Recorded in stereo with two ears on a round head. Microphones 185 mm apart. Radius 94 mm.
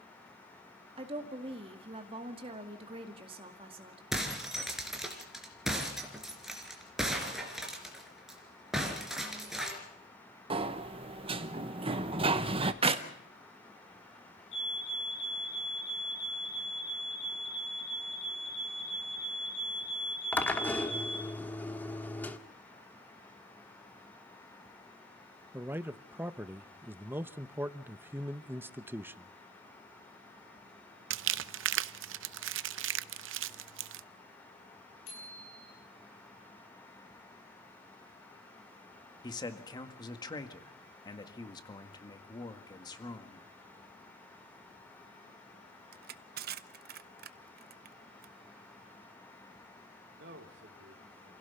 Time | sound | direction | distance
1.0 | a woman speaking | 30° right (ahead or behind) | 2 m
4.1 | breaking glass | centre (ahead or behind) | 3 m
10.5 | a sliding door | 30° right (ahead or behind) | 1.1 m
12.8 | a clap | 30° right (ahead or behind) | 1.4 m
14.5 | a fire alarm | 70° left (ahead or behind) | 4 m
20.3 | a drill | 10° left (ahead or behind) | 1.3 m
25.5 | a man speaking | 10° right (ahead or behind) | 0.8 m
31.1 | crumpling | 65° right (ahead or behind) | 0.6 m
35.1 | a bicycle bell | 85° left | 9 m
39.2 | a man speaking | 20° left (ahead or behind) | 1.8 m
45.9 | crushing | 50° right (ahead or behind) | 0.7 m
50.1 | a man speaking | 60° right (ahead or behind) | 3 m